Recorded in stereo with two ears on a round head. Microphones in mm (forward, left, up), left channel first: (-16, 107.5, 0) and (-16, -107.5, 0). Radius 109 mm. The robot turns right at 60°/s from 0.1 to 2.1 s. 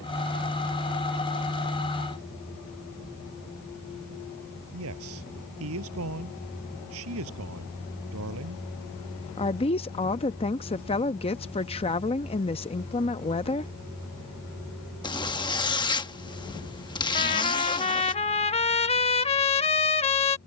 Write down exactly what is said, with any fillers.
Yes, he is gone. She is gone, darling. Are these all the thanks a fellow gets for traveling in this inclement weather?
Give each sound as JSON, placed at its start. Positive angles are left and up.
{"t": 4.7, "sound": "a man speaking", "side_deg": -60}
{"t": 9.4, "sound": "a woman speaking", "side_deg": 25}
{"t": 15.0, "sound": "a zipper", "side_deg": 20}
{"t": 17.1, "sound": "a trumpet", "side_deg": 25}